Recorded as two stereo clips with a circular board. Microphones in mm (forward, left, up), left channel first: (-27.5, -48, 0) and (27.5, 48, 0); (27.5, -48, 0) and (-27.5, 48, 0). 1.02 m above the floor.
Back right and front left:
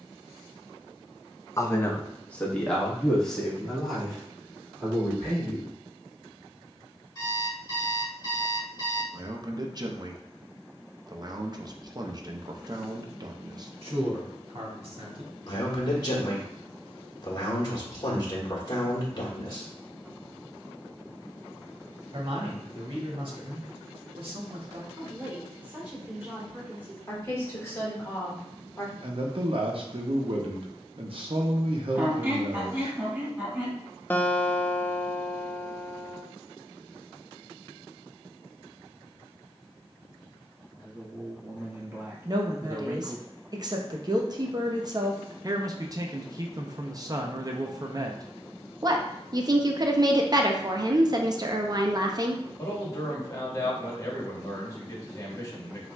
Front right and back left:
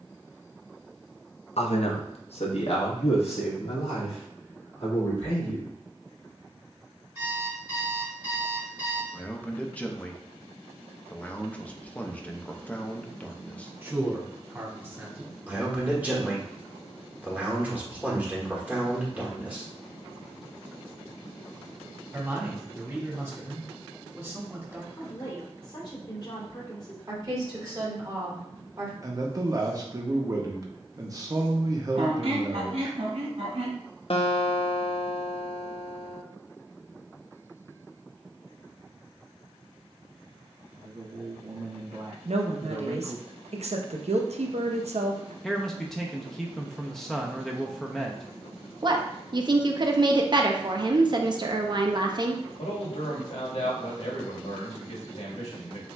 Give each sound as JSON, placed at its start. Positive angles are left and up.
{"t": 1.6, "sound": "a man speaking", "azimuth_deg": -60, "distance_m": 0.6}
{"t": 7.2, "sound": "an alarm clock", "azimuth_deg": 180, "distance_m": 2.0}
{"t": 9.1, "sound": "a man speaking", "azimuth_deg": 15, "distance_m": 0.6}
{"t": 13.8, "sound": "a man speaking", "azimuth_deg": 50, "distance_m": 1.2}
{"t": 15.5, "sound": "a man speaking", "azimuth_deg": -165, "distance_m": 1.4}
{"t": 22.1, "sound": "a man speaking", "azimuth_deg": 50, "distance_m": 1.1}
{"t": 25.0, "sound": "a woman speaking", "azimuth_deg": -15, "distance_m": 2.0}
{"t": 27.1, "sound": "a woman speaking", "azimuth_deg": 175, "distance_m": 2.0}
{"t": 29.0, "sound": "a man speaking", "azimuth_deg": 70, "distance_m": 0.7}
{"t": 31.9, "sound": "a squeak", "azimuth_deg": 135, "distance_m": 2.0}
{"t": 34.1, "sound": "a guitar", "azimuth_deg": -50, "distance_m": 0.5}
{"t": 40.7, "sound": "a man speaking", "azimuth_deg": 130, "distance_m": 1.7}
{"t": 42.2, "sound": "a woman speaking", "azimuth_deg": 110, "distance_m": 0.8}
{"t": 45.4, "sound": "a man speaking", "azimuth_deg": 25, "distance_m": 0.5}
{"t": 48.8, "sound": "a woman speaking", "azimuth_deg": 95, "distance_m": 0.6}
{"t": 52.6, "sound": "a man speaking", "azimuth_deg": -60, "distance_m": 1.5}